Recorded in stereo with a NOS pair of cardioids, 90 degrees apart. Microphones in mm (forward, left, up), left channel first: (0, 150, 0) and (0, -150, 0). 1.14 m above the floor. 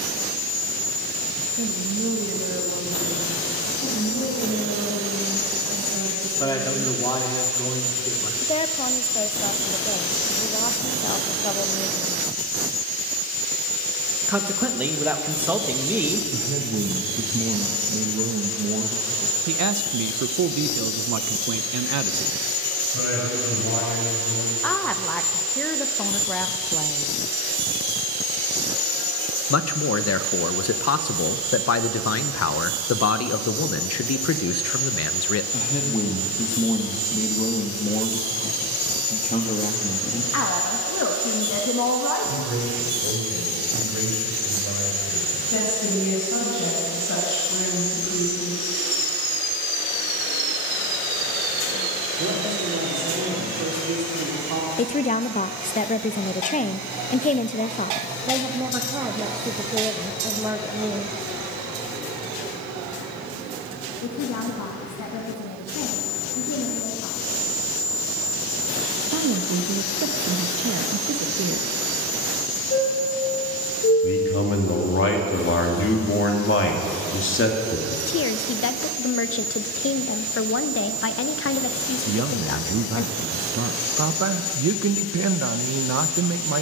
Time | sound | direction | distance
1.6 | a woman speaking | 50° right | 1.9 m
3.8 | a woman speaking | 65° left | 5 m
6.4 | a man speaking | 15° left | 3 m
8.4 | a woman speaking | 20° left | 0.7 m
14.3 | a man speaking | 5° right | 1.5 m
16.3 | a man speaking | 40° right | 1.2 m
19.5 | a man speaking | 65° right | 0.6 m
22.9 | a man speaking | 55° left | 6.5 m
24.6 | a woman speaking | 5° left | 0.6 m
29.5 | a man speaking | 55° left | 0.6 m
35.5 | a man speaking | 25° left | 1.6 m
40.3 | a woman speaking | 60° left | 1.3 m
42.3 | a man speaking | 50° right | 4.5 m
45.5 | a woman speaking | 65° left | 6.5 m
52.2 | a woman speaking | 60° right | 4 m
54.8 | a woman speaking | 25° left | 0.5 m
58.3 | a woman speaking | 10° right | 1.1 m
64.0 | a woman speaking | 65° left | 1.6 m
69.1 | a woman speaking | 55° right | 1.1 m
72.7 | a chime | 45° left | 5 m
74.0 | a man speaking | 40° left | 2.5 m
77.9 | a woman speaking | 45° left | 0.7 m
82.0 | a man speaking | 50° right | 0.8 m
84.0 | a man speaking | 60° right | 0.7 m